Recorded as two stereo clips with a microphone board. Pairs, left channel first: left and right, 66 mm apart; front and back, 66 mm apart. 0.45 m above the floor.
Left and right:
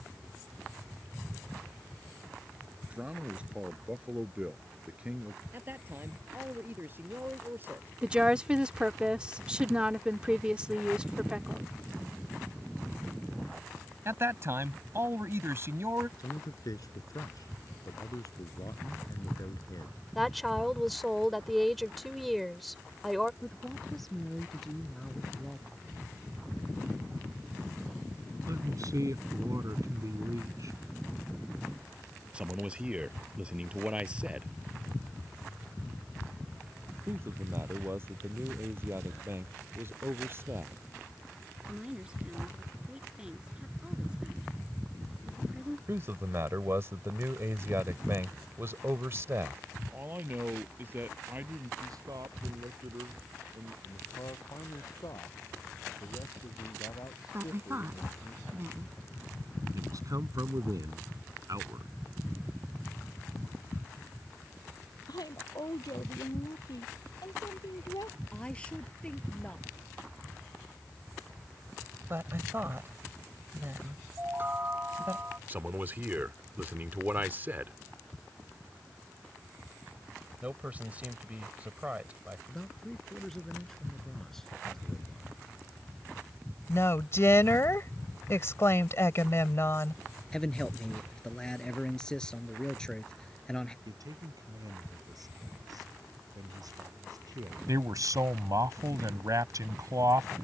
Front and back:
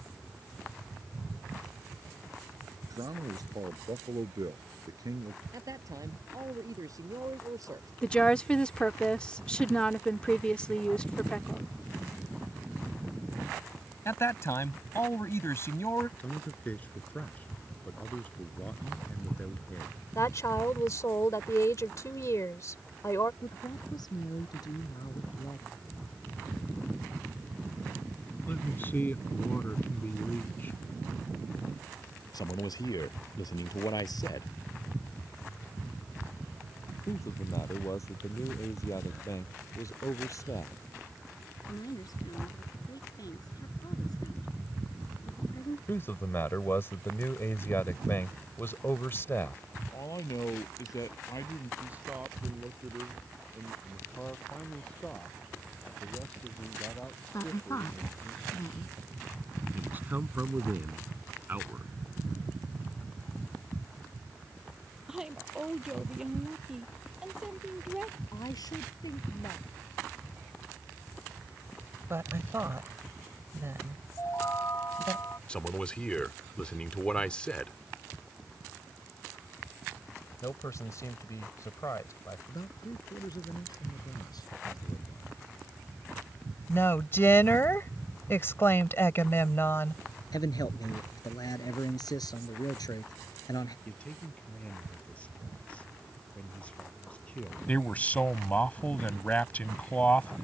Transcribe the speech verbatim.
Drama was called Buffalo Bill, the king of... At that time, all were either signori or sold. The jars for this purpose should not have been previously used for peccol. At that time, all were either signor... Some of the fish were fresh, but others were rotten and without head. That child was sold at the age of two years. I or... But what was Mary to do now with water? Let me see if the water can be reached. Someone was here, listening to what I said. The truth of the matter was that the new Asiatic Bank was overstaffed. The miners claimed that big banks have always been. The truth of the matter was that the new Asiatic Bank was overstaffed. All I know is that I didn't stop and looked at her, and the car finally stopped. The rest of them got out swiftly. Things come from within, outward. I'm old, Joby, and lucky, and something dreadful. I should think not. But I thought, then, that... Someone was here, listening to what I said. No person seemed to be surprised by it. About three quarters of an inch from the glass. No dinner? Exclaimed Agamemnon. Heaven help me if the lad ever insists on the real truth and on... He had taken command of this place when his father was killed. They were so muffled and wrapped in cloth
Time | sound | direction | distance
2.9 | a man speaking | 160° right | ?
5.5 | a man speaking | 150° right | ?
8.0 | a woman speaking | 45° right | ?
14.1 | a man speaking | 45° right | ?
16.2 | a man speaking | 65° left | ?
20.1 | a woman speaking | straight ahead | ?
23.4 | a woman speaking | 5° left | ?
28.5 | a man speaking | 60° right | ?
32.3 | a man speaking | 15° right | ?
37.1 | a man speaking | 35° right | ?
41.7 | a woman speaking | 15° right | ?
45.9 | a man speaking | 45° right | ?
49.9 | a man speaking | 30° right | ?
51.8 | a man speaking | 115° right | ?
53.8 | a man speaking | 75° left | ?
57.3 | a woman speaking | 40° right | ?
59.8 | a man speaking | 120° right | ?
65.1 | a woman speaking | 100° left | ?
68.3 | a woman speaking | 15° left | ?
72.1 | a woman speaking | 135° right | ?
74.2 | a chime | 35° right | ?
75.5 | a man speaking | 60° right | ?
80.4 | a man speaking | 25° right | ?
82.5 | a man speaking | 5° left | ?
86.7 | a woman speaking | 50° left | ?
90.3 | a man speaking | 10° left | ?
93.8 | a man speaking | 70° right | ?
97.7 | a man speaking | 65° right | ?